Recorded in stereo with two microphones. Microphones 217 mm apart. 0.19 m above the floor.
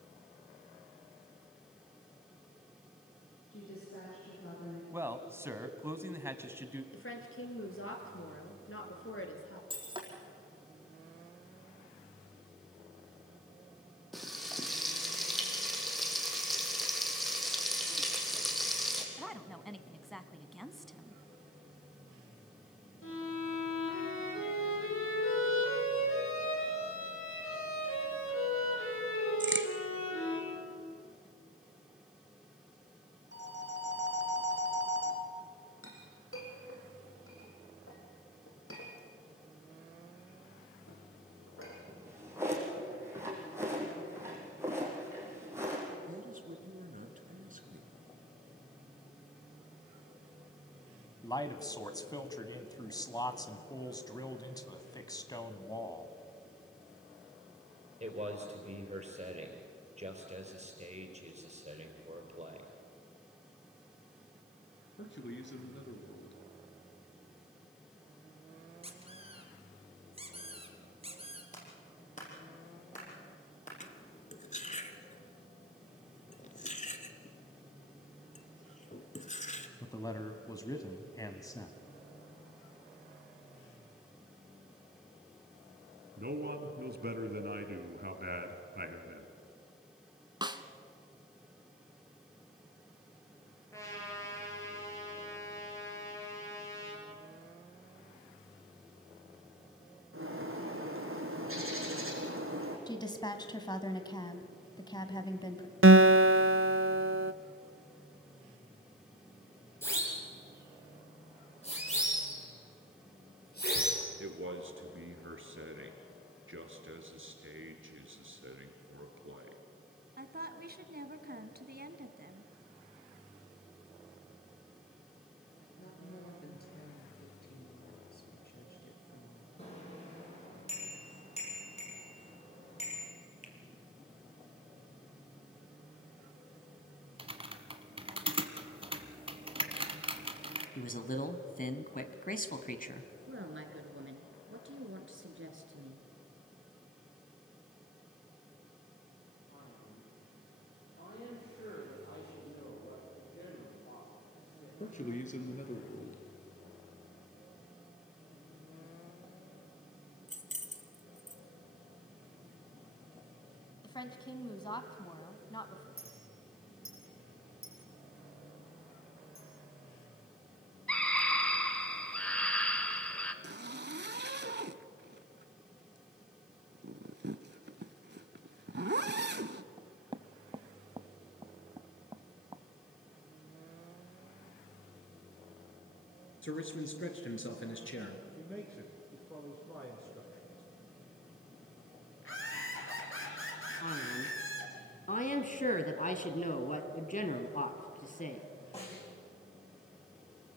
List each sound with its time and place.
3.5 s a woman speaking: 80° left, 8.5 m
4.9 s a man speaking: 10° right (ahead or behind), 1.4 m
6.9 s a woman speaking: 75° left (ahead or behind), 3.5 m
9.7 s breaking glass: 20° right (ahead or behind), 4 m
14.1 s frying: centre (ahead or behind), 3.5 m
19.1 s a woman speaking: centre (ahead or behind), 1.3 m
23.0 s a violin: 75° left (ahead or behind), 6 m
29.4 s a crack: 60° right (ahead or behind), 1.2 m
33.3 s a phone ringing: 55° left (ahead or behind), 1.7 m
35.8 s a clink: 75° left (ahead or behind), 5 m
41.9 s a drawer: 10° right (ahead or behind), 5 m
46.1 s a man speaking: 35° right (ahead or behind), 2.5 m
51.2 s a man speaking: 15° left (ahead or behind), 1.4 m
58.0 s a man speaking: 30° right (ahead or behind), 4.5 m
65.0 s a man speaking: 60° left (ahead or behind), 3 m
68.8 s a squeak: 25° right (ahead or behind), 2.5 m
71.5 s a clap: 35° left (ahead or behind), 6.5 m
73.8 s cutlery clinking: 35° left (ahead or behind), 1.3 m
79.8 s a man speaking: 15° left (ahead or behind), 1.2 m
86.2 s a man speaking: 50° right (ahead or behind), 2 m
90.4 s a snare drum: 20° right (ahead or behind), 1.0 m
93.7 s a trumpet: 15° left (ahead or behind), 4.5 m
100.1 s a bird: 75° right (ahead or behind), 4.5 m
102.9 s a woman speaking: 20° left (ahead or behind), 1.6 m
105.8 s a guitar: 70° right (ahead or behind), 0.5 m
109.8 s a siren: 10° left (ahead or behind), 4.5 m; by 114.1 s 50° left (ahead or behind), 5 m
114.2 s a man speaking: 65° right (ahead or behind), 3 m
120.2 s a woman speaking: 45° right (ahead or behind), 1.4 m
125.8 s a woman speaking: 45° left (ahead or behind), 4 m
129.6 s a bicycle bell: 30° left (ahead or behind), 5.5 m
133.4 s a finger snap: 35° left (ahead or behind), 3.5 m
137.2 s typing on a keyboard: 25° right (ahead or behind), 1.3 m
140.8 s a man speaking: 40° left (ahead or behind), 1.4 m
143.3 s a woman speaking: 65° right (ahead or behind), 3 m
149.5 s a man speaking: 50° left (ahead or behind), 7.5 m
154.8 s a man speaking: 35° left (ahead or behind), 3 m
160.3 s keys jangling: 35° right (ahead or behind), 1.2 m
163.8 s a woman speaking: 20° left (ahead or behind), 1.6 m
166.0 s a clink: 80° right, 5.5 m
170.9 s a scream: 5° left (ahead or behind), 1.5 m
173.4 s a zipper: 50° right (ahead or behind), 0.7 m
179.8 s knocking: 25° right (ahead or behind), 0.7 m
186.4 s a man speaking: 65° left (ahead or behind), 2.5 m
188.3 s a man speaking: 5° left (ahead or behind), 3.5 m
192.2 s laughter: 70° left (ahead or behind), 4.5 m
193.8 s a man speaking: 35° left (ahead or behind), 1.8 m
198.7 s a snare drum: 30° left (ahead or behind), 6.5 m